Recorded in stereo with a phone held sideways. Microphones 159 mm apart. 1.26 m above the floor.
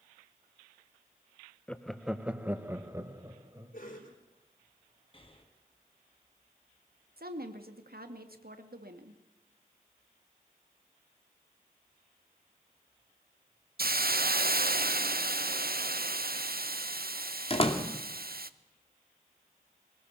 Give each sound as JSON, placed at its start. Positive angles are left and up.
{"t": 1.7, "sound": "laughter", "side_deg": 10, "distance_m": 0.8}
{"t": 3.7, "sound": "a cough", "side_deg": 60, "distance_m": 4.5}
{"t": 5.1, "sound": "breathing", "side_deg": 35, "distance_m": 2.0}
{"t": 7.2, "sound": "a woman speaking", "side_deg": -75, "distance_m": 1.8}
{"t": 13.8, "sound": "a hiss", "side_deg": -70, "distance_m": 0.7}
{"t": 17.5, "sound": "a door slam", "side_deg": 35, "distance_m": 1.9}